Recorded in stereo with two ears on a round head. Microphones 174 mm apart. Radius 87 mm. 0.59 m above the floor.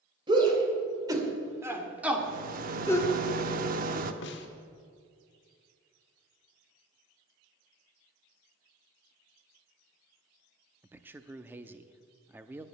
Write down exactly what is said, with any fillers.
Uh, oh, The picture grew hazy. I real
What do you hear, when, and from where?
0.3 s a shout: 25° right (ahead or behind), 3 m; by 3.1 s 20° left (ahead or behind), 1.2 m
2.2 s a rattle: 45° right (ahead or behind), 0.8 m
4.2 s a snare drum: 60° left (ahead or behind), 1.1 m
10.8 s a man speaking: 10° right (ahead or behind), 0.6 m